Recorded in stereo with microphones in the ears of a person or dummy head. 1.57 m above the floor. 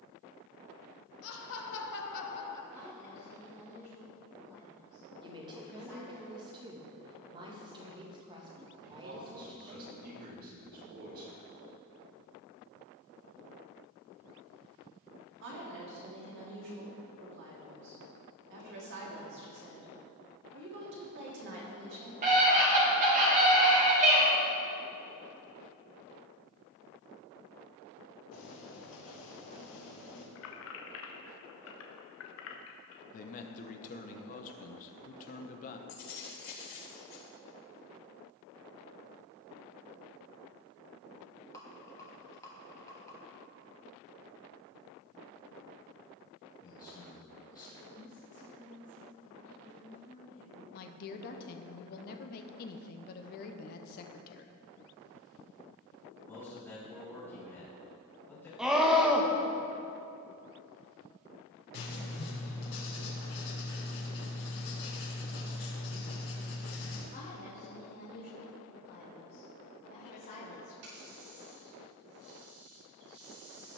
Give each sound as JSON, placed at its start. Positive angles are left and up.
{"t": 1.2, "sound": "laughter", "side_deg": 75, "distance_m": 1.9}
{"t": 2.7, "sound": "a woman speaking", "side_deg": -5, "distance_m": 1.6}
{"t": 5.2, "sound": "a woman speaking", "side_deg": -30, "distance_m": 1.8}
{"t": 8.8, "sound": "a man speaking", "side_deg": -50, "distance_m": 3.0}
{"t": 15.4, "sound": "a woman speaking", "side_deg": -55, "distance_m": 2.5}
{"t": 22.2, "sound": "a scream", "side_deg": -45, "distance_m": 2.0}
{"t": 28.3, "sound": "boiling", "side_deg": 75, "distance_m": 3.5}
{"t": 30.4, "sound": "keys jangling", "side_deg": 60, "distance_m": 0.8}
{"t": 33.1, "sound": "a man speaking", "side_deg": 40, "distance_m": 0.9}
{"t": 35.9, "sound": "keys jangling", "side_deg": 55, "distance_m": 4.0}
{"t": 41.5, "sound": "a rattle", "side_deg": 15, "distance_m": 1.7}
{"t": 46.6, "sound": "a man speaking", "side_deg": 25, "distance_m": 2.5}
{"t": 47.9, "sound": "a woman speaking", "side_deg": 40, "distance_m": 3.5}
{"t": 50.7, "sound": "a woman speaking", "side_deg": 45, "distance_m": 0.8}
{"t": 56.2, "sound": "a man speaking", "side_deg": 20, "distance_m": 3.5}
{"t": 58.6, "sound": "a scream", "side_deg": -5, "distance_m": 1.4}
{"t": 61.7, "sound": "writing", "side_deg": 55, "distance_m": 3.5}
{"t": 67.1, "sound": "a woman speaking", "side_deg": 45, "distance_m": 1.6}
{"t": 70.8, "sound": "a running tap", "side_deg": -60, "distance_m": 2.5}